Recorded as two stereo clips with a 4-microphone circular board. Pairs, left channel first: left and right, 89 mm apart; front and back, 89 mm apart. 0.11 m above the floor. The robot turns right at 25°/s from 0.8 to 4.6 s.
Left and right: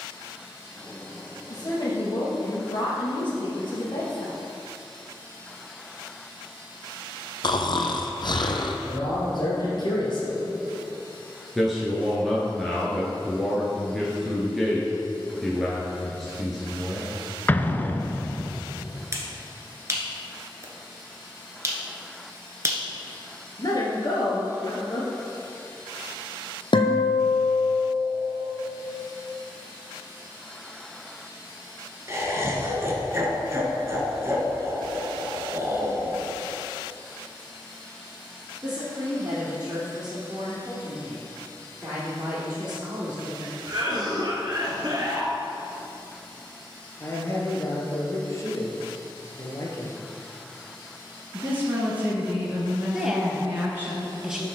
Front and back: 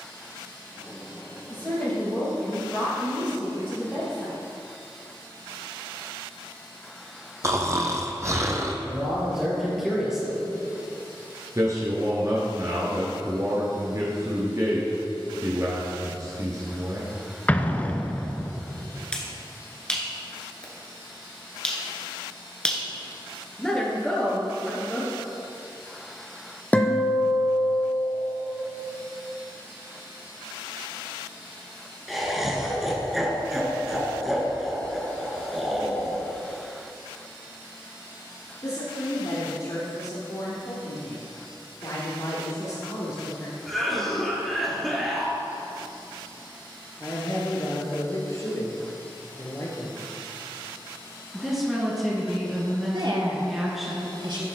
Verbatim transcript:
The servant who woke him brought him his food to the bedside. Rob observed him curiously. Guess you'll warm up now that the water can get through the gate. He laughed in a teasing way. Let her go, Robo. The supreme head of the church was the born Fulton, guided by his scholars with him. I am happy about the big shooting. I like it. This relativity of the mental reaction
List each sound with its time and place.
1.5 s a woman speaking: 60° left, 2.5 m; by 4.3 s 130° left, 2.5 m
7.4 s snoring: 125° left, 0.7 m
8.8 s a man speaking: 95° left, 2.5 m
11.6 s a man speaking: straight behind, 1.4 m
17.5 s an explosion: 50° left, 0.5 m
19.1 s a finger snap: 75° right, 1.2 m
23.6 s a woman speaking: 75° left, 1.6 m
26.7 s a guitar: 70° left, 1.2 m
32.1 s laughter: 95° right, 1.5 m
38.6 s a woman speaking: 30° right, 3 m
43.7 s a cough: 90° right, 1.8 m
47.0 s a man speaking: 45° left, 1.8 m
51.3 s a woman speaking: 95° right, 1.7 m
52.9 s a woman speaking: 170° right, 1.8 m